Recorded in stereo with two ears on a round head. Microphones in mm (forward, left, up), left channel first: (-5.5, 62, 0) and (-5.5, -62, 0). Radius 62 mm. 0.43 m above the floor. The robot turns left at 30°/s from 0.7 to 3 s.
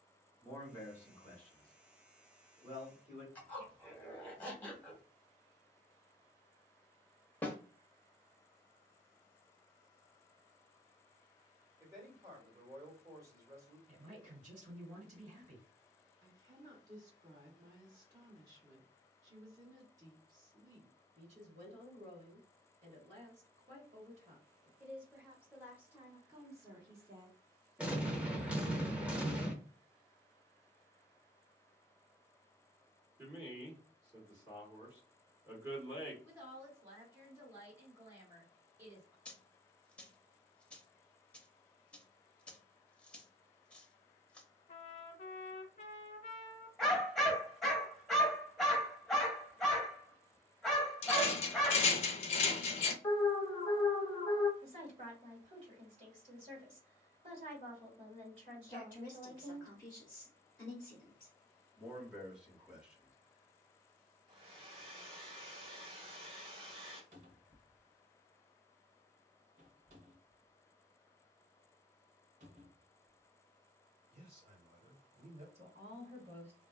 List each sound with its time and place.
0.4 s a man speaking: 20° left (ahead or behind), 1.5 m; by 3.2 s 5° right (ahead or behind), 1.5 m
3.4 s a zipper: 15° left (ahead or behind), 1.1 m
7.4 s a snare drum: 15° left (ahead or behind), 0.5 m
11.8 s a man speaking: 20° right (ahead or behind), 1.5 m
13.9 s a man speaking: 50° right (ahead or behind), 1.9 m
16.2 s a woman speaking: 25° right (ahead or behind), 1.0 m
21.1 s a woman speaking: 50° right (ahead or behind), 1.3 m
24.8 s a woman speaking: 10° right (ahead or behind), 1.1 m
26.3 s a woman speaking: 20° right (ahead or behind), 1.2 m
27.8 s an explosion: 10° right (ahead or behind), 0.8 m
33.2 s a man speaking: 15° right (ahead or behind), 1.3 m
36.2 s a woman speaking: 20° right (ahead or behind), 1.1 m
39.2 s a dropped coin: 10° left (ahead or behind), 0.5 m
44.7 s a trumpet: 50° left (ahead or behind), 0.6 m
46.8 s a dog barking: centre (ahead or behind), 0.7 m
51.0 s a rattle: 50° left (ahead or behind), 0.6 m
53.0 s an alarm: 25° left (ahead or behind), 0.8 m
54.6 s a woman speaking: 45° right (ahead or behind), 1.7 m
58.7 s a woman speaking: 15° left (ahead or behind), 1.2 m
61.8 s a man speaking: 5° right (ahead or behind), 1.5 m
64.3 s a hair dryer: 40° right (ahead or behind), 1.3 m
67.1 s a cupboard door: 60° right (ahead or behind), 0.9 m
74.1 s a man speaking: 50° right (ahead or behind), 1.8 m
75.5 s a woman speaking: 50° right (ahead or behind), 1.3 m